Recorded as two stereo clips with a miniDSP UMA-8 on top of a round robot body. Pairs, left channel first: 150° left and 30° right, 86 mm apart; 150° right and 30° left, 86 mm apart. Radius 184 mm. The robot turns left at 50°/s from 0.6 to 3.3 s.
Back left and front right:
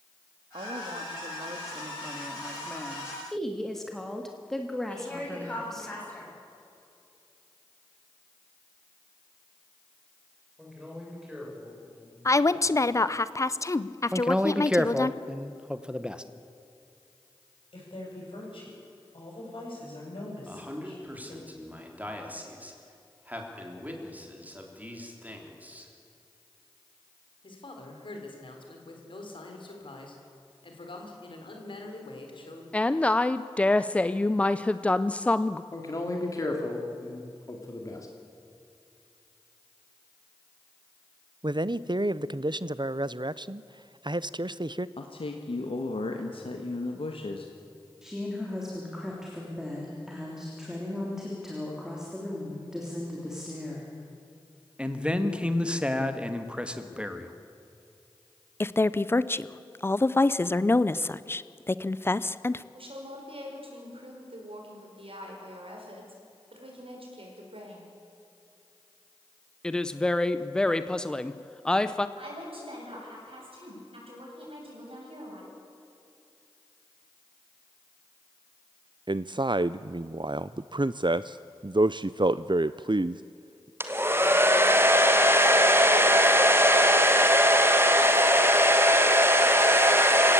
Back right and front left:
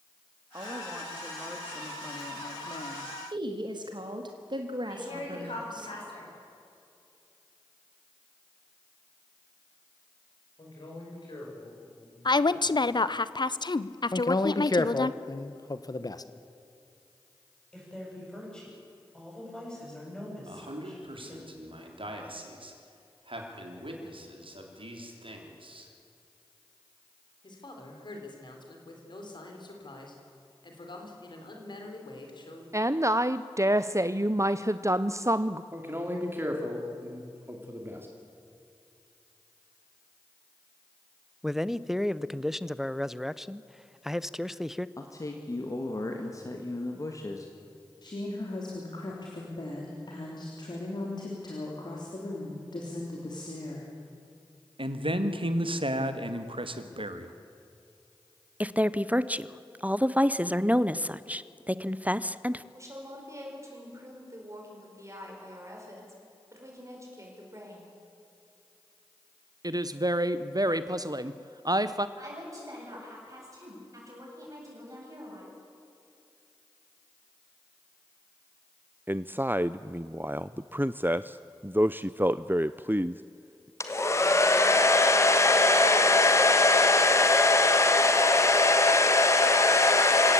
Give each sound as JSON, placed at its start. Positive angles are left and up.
{"t": 0.5, "sound": "a woman speaking", "azimuth_deg": -25, "distance_m": 2.0}
{"t": 3.3, "sound": "a woman speaking", "azimuth_deg": 65, "distance_m": 1.7}
{"t": 4.9, "sound": "a woman speaking", "azimuth_deg": -140, "distance_m": 8.5}
{"t": 10.6, "sound": "a man speaking", "azimuth_deg": -115, "distance_m": 6.5}
{"t": 12.2, "sound": "a woman speaking", "azimuth_deg": -165, "distance_m": 0.9}
{"t": 14.1, "sound": "a man speaking", "azimuth_deg": -110, "distance_m": 1.1}
{"t": 17.7, "sound": "a woman speaking", "azimuth_deg": 130, "distance_m": 8.5}
{"t": 20.5, "sound": "a man speaking", "azimuth_deg": 40, "distance_m": 3.5}
{"t": 27.4, "sound": "a man speaking", "azimuth_deg": 175, "distance_m": 4.0}
{"t": 32.7, "sound": "a woman speaking", "azimuth_deg": 75, "distance_m": 0.6}
{"t": 35.7, "sound": "a man speaking", "azimuth_deg": 95, "distance_m": 2.5}
{"t": 41.4, "sound": "a man speaking", "azimuth_deg": -55, "distance_m": 0.7}
{"t": 45.0, "sound": "a man speaking", "azimuth_deg": 155, "distance_m": 1.7}
{"t": 48.0, "sound": "a woman speaking", "azimuth_deg": -115, "distance_m": 3.5}
{"t": 54.8, "sound": "a man speaking", "azimuth_deg": 50, "distance_m": 1.4}
{"t": 58.6, "sound": "a woman speaking", "azimuth_deg": 95, "distance_m": 0.8}
{"t": 62.7, "sound": "a woman speaking", "azimuth_deg": -25, "distance_m": 5.5}
{"t": 69.6, "sound": "a woman speaking", "azimuth_deg": 70, "distance_m": 0.8}
{"t": 72.2, "sound": "a woman speaking", "azimuth_deg": -25, "distance_m": 8.0}
{"t": 79.1, "sound": "a man speaking", "azimuth_deg": -35, "distance_m": 0.5}
{"t": 83.8, "sound": "a hair dryer", "azimuth_deg": -95, "distance_m": 1.6}